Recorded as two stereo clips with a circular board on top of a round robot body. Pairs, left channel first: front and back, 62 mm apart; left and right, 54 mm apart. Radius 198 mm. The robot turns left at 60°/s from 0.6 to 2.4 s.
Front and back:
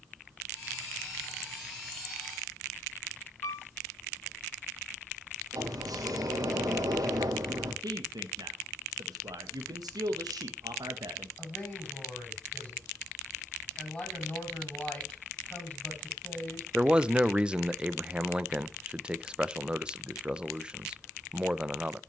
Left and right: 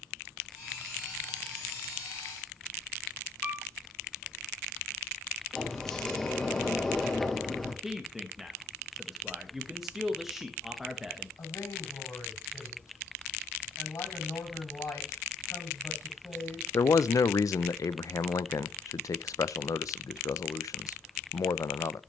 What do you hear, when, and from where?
3.4 s a piano: 5° right, 4.5 m
5.5 s a sliding door: 170° left, 3 m
7.8 s a man speaking: 175° right, 1.2 m
11.4 s a man speaking: 70° left, 7.5 m
16.7 s a man speaking: 105° left, 0.5 m